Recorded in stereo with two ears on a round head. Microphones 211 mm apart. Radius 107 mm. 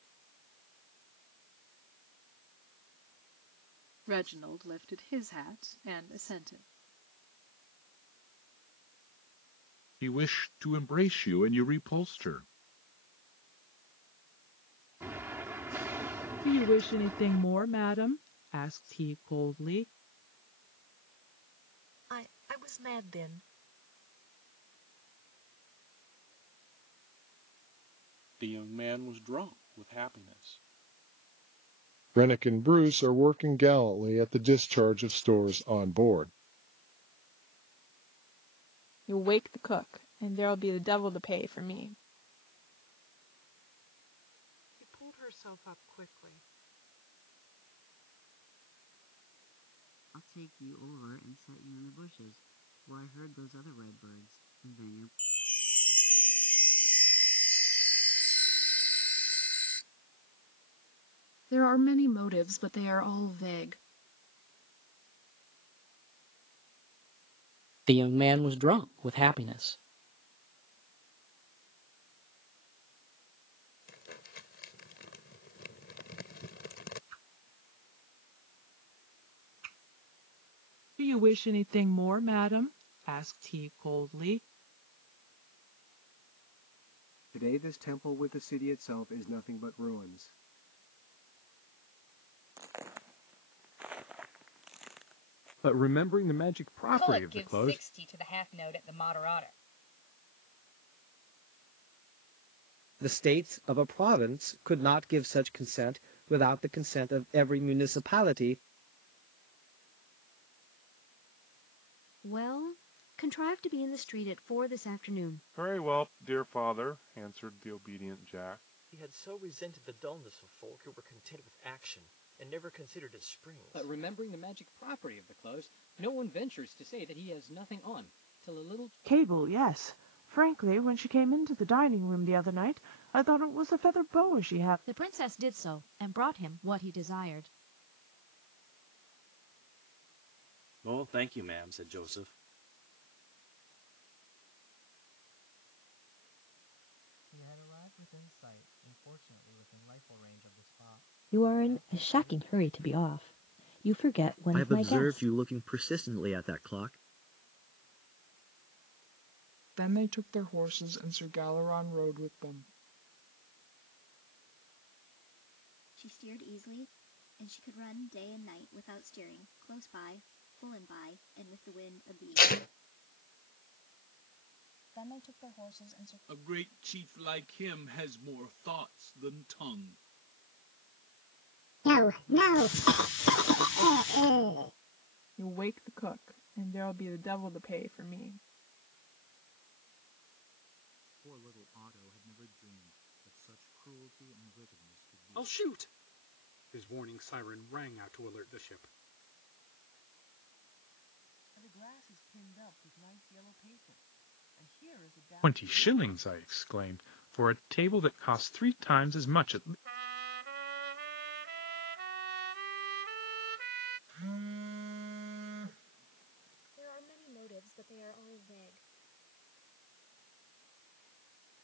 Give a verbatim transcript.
Reginald lifted his hat and assented. He wished to embrace you, and you repulsed her. Do you wish anything more, madam? Asked he coldly. I, I was mad then. The young man was drunk with happiness. Rennick and Bruce are working gallantly at the discharge of stores on board. You'll wake the cook, and there'll be the devil to pay for me. She pulled herself up quickly. I'll take you over and set you in the bushes, where I heard those other redbirds, and then you're... There are many motives, but they are all vague. The young man was drunk with happiness. Do you wish anything more, madam? Asked he coldly. Today this temple with the city itself is nothing but ruins. But remembering the magic property of the clothes... gives sixty to the half note at the Moderata. The states of a province could not give such consent without the consent of every municipality. Well, contrive to be in the street at four this afternoon. Very well, dear father, answered the obedient Jack. He had so resented the dullness of folk who were content with action, and never considered its springs. But remembering the magic property of the clothes, no one ventures to say that he has nothing on, till a little... Cable, yes. Frankly, when she came into the dining room the other night, I thought it was a feather boa she had. The princess did so, and brought him what he desired. Oh, thank you, ma'am, said Joseph. He had arrived within sight, and fortunately within rifle range of the spot. You are in a shocking hurry to be off. You forget one of my guests. I've observed you looking persistently at that clock. Then they took their horses, and Sir Galeron rode with them. She steered easily, and she could run day and night without steering, close by, full and by, and with the wind abeam. Then they took their horses, and Sir... A great chief like him has more thoughts than tongue. No, no! You'll wake the cook, and there'll be the devil to pay for me. Poor little Otto had never dreamed that such cruelty and wickedness could be. I'll shoot! His warning siren rang out to alert the ship. And the grass is pinned up with nice yellow paper. And here is a Twenty shillings, I exclaimed, for a table that costs three times as much at least. There are many motives, but they are all vague.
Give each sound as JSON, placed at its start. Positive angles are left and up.
{"t": 4.1, "sound": "a woman speaking", "side_deg": -70}
{"t": 10.0, "sound": "a man speaking", "side_deg": 60}
{"t": 15.0, "sound": "an explosion", "side_deg": -10}
{"t": 16.4, "sound": "a woman speaking", "side_deg": 50}
{"t": 22.1, "sound": "a woman speaking", "side_deg": -55}
{"t": 28.4, "sound": "a man speaking", "side_deg": -30}
{"t": 32.2, "sound": "a man speaking", "side_deg": -30}
{"t": 39.1, "sound": "a woman speaking", "side_deg": 20}
{"t": 44.8, "sound": "a woman speaking", "side_deg": 70}
{"t": 50.1, "sound": "a man speaking", "side_deg": 60}
{"t": 55.2, "sound": "a chime", "side_deg": 10}
{"t": 61.5, "sound": "a woman speaking", "side_deg": 50}
{"t": 67.9, "sound": "a man speaking", "side_deg": -25}
{"t": 73.9, "sound": "crumpling", "side_deg": 40}
{"t": 77.1, "sound": "a whoosh", "side_deg": -90}
{"t": 81.0, "sound": "a woman speaking", "side_deg": -70}
{"t": 87.3, "sound": "a man speaking", "side_deg": 70}
{"t": 92.6, "sound": "footsteps", "side_deg": -15}
{"t": 95.6, "sound": "a man speaking", "side_deg": 55}
{"t": 96.9, "sound": "a woman speaking", "side_deg": 30}
{"t": 103.0, "sound": "a man speaking", "side_deg": -35}
{"t": 112.2, "sound": "a woman speaking", "side_deg": 50}
{"t": 115.6, "sound": "a man speaking", "side_deg": 5}
{"t": 118.9, "sound": "a man speaking", "side_deg": -5}
{"t": 123.7, "sound": "a man speaking", "side_deg": 30}
{"t": 129.1, "sound": "a woman speaking", "side_deg": -75}
{"t": 134.9, "sound": "a woman speaking", "side_deg": -80}
{"t": 140.8, "sound": "a man speaking", "side_deg": -40}
{"t": 147.3, "sound": "a man speaking", "side_deg": 80}
{"t": 151.3, "sound": "a woman speaking", "side_deg": 30}
{"t": 154.5, "sound": "a man speaking", "side_deg": -5}
{"t": 159.8, "sound": "a woman speaking", "side_deg": -70}
{"t": 166.0, "sound": "a woman speaking", "side_deg": 60}
{"t": 172.4, "sound": "tape being pulled", "side_deg": 40}
{"t": 174.9, "sound": "a woman speaking", "side_deg": 15}
{"t": 176.3, "sound": "a man speaking", "side_deg": -60}
{"t": 181.8, "sound": "a cough", "side_deg": 50}
{"t": 185.4, "sound": "a woman speaking", "side_deg": 10}
{"t": 191.2, "sound": "a man speaking", "side_deg": -10}
{"t": 195.3, "sound": "a man speaking", "side_deg": 60}
{"t": 201.6, "sound": "a woman speaking", "side_deg": 30}
{"t": 205.4, "sound": "a man speaking", "side_deg": 60}
{"t": 209.8, "sound": "a trumpet", "side_deg": -45}
{"t": 214.1, "sound": "a phone buzzing", "side_deg": -50}
{"t": 216.8, "sound": "a woman speaking", "side_deg": 35}